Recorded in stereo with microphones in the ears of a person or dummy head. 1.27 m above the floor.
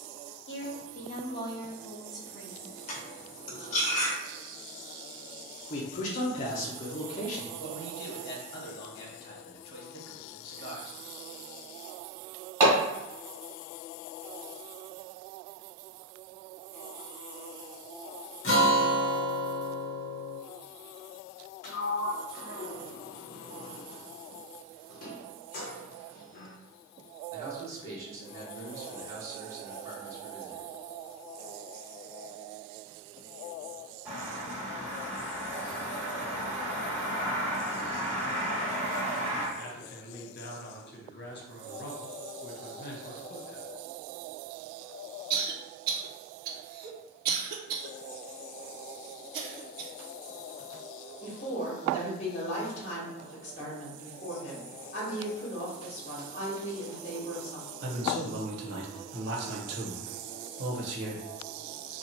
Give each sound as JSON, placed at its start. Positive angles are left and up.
{"t": 0.5, "sound": "a woman speaking", "side_deg": 55, "distance_m": 0.8}
{"t": 2.9, "sound": "cutlery clinking", "side_deg": 45, "distance_m": 1.1}
{"t": 5.7, "sound": "a man speaking", "side_deg": 45, "distance_m": 0.8}
{"t": 7.6, "sound": "a man speaking", "side_deg": 35, "distance_m": 1.5}
{"t": 12.6, "sound": "hammering", "side_deg": -15, "distance_m": 1.9}
{"t": 18.4, "sound": "a guitar", "side_deg": 60, "distance_m": 0.8}
{"t": 21.6, "sound": "a sliding door", "side_deg": 55, "distance_m": 0.7}
{"t": 27.3, "sound": "a man speaking", "side_deg": -20, "distance_m": 1.7}
{"t": 34.0, "sound": "a bird", "side_deg": -10, "distance_m": 1.7}
{"t": 39.6, "sound": "a man speaking", "side_deg": 55, "distance_m": 0.9}
{"t": 45.3, "sound": "a cough", "side_deg": -55, "distance_m": 1.0}
{"t": 51.2, "sound": "a woman speaking", "side_deg": 40, "distance_m": 1.3}
{"t": 57.8, "sound": "a man speaking", "side_deg": -65, "distance_m": 1.1}